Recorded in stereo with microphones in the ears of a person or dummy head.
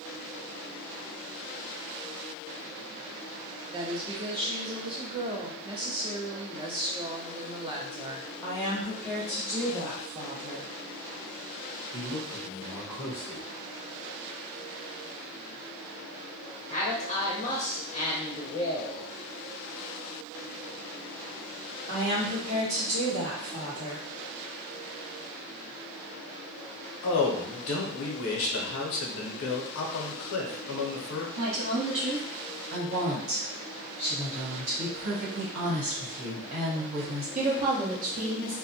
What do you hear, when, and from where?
3.7 s a woman speaking: 20° right (ahead or behind), 0.5 m
8.4 s a woman speaking: 10° left (ahead or behind), 0.6 m
11.9 s a man speaking: 5° right (ahead or behind), 1.4 m
16.7 s a man speaking: 35° left (ahead or behind), 0.6 m
21.9 s a woman speaking: 35° right (ahead or behind), 1.2 m
27.0 s a man speaking: 75° left (ahead or behind), 0.8 m
31.4 s a woman speaking: 65° right (ahead or behind), 1.7 m
32.7 s a woman speaking: 55° right (ahead or behind), 1.0 m
37.4 s a woman speaking: 40° right (ahead or behind), 1.1 m